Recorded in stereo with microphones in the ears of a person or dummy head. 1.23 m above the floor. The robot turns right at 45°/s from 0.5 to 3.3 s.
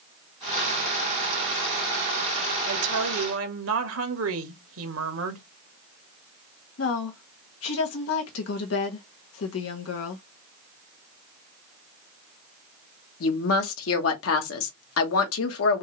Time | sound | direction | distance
2.7 | a woman speaking | 65° right (ahead or behind) | 1.3 m
6.8 | a woman speaking | 75° left (ahead or behind) | 1.2 m
13.2 | a woman speaking | 80° left | 1.6 m